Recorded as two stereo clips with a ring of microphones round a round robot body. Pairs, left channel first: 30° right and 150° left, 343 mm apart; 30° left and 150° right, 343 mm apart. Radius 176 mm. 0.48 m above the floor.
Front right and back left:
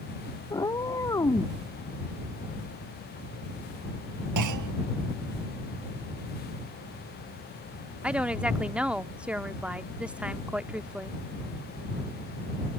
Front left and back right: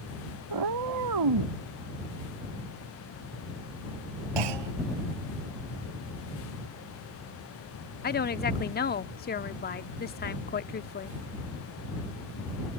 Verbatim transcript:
I don't exactly know, Cyril replied, this time quite truthfully.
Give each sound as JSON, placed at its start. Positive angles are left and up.
{"t": 0.5, "sound": "a cat meowing", "azimuth_deg": -110}
{"t": 4.4, "sound": "a clunk", "azimuth_deg": -170}
{"t": 8.0, "sound": "a woman speaking", "azimuth_deg": 65}